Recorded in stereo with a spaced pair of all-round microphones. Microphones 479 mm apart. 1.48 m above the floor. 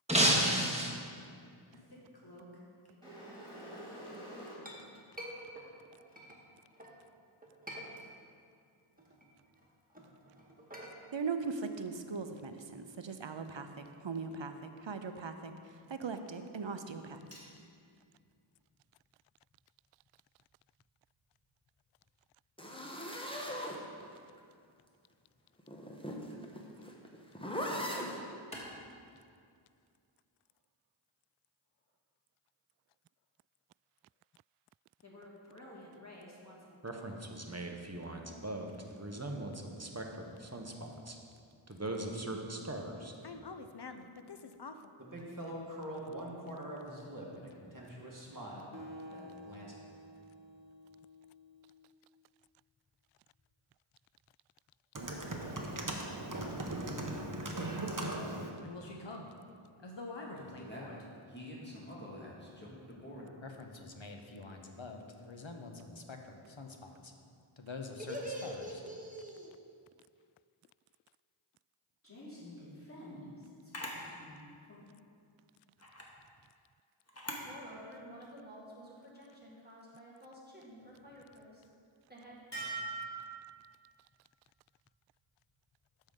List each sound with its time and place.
0.1 s breaking glass: 15° right (ahead or behind), 1.0 m
1.7 s a woman speaking: 45° left (ahead or behind), 1.6 m
3.0 s boiling: 10° left (ahead or behind), 2 m
4.7 s a clink: 15° right (ahead or behind), 1.0 m
11.1 s a woman speaking: 60° right (ahead or behind), 0.5 m
17.3 s cutlery clinking: 30° left (ahead or behind), 1.3 m
22.6 s a zipper: 10° left (ahead or behind), 0.7 m
28.5 s a clap: 10° left (ahead or behind), 1.6 m
35.0 s a woman speaking: 30° left (ahead or behind), 1.6 m
36.8 s a man speaking: 30° right (ahead or behind), 0.8 m
43.2 s a woman speaking: 50° left (ahead or behind), 0.5 m
45.0 s a man speaking: 40° right (ahead or behind), 1.5 m
48.7 s a guitar: 30° right (ahead or behind), 1.0 m
55.0 s typing on a keyboard: 40° right (ahead or behind), 0.7 m
58.6 s a man speaking: 55° left (ahead or behind), 0.7 m
60.3 s a man speaking: 20° left (ahead or behind), 1.7 m
63.4 s a man speaking: 60° left (ahead or behind), 0.8 m
68.0 s laughter: 15° right (ahead or behind), 1.1 m
72.0 s a woman speaking: 25° left (ahead or behind), 3 m
73.7 s a camera shutter: 30° left (ahead or behind), 1.0 m
77.4 s a woman speaking: 20° right (ahead or behind), 1.8 m
82.5 s dishes clattering: 50° left (ahead or behind), 2 m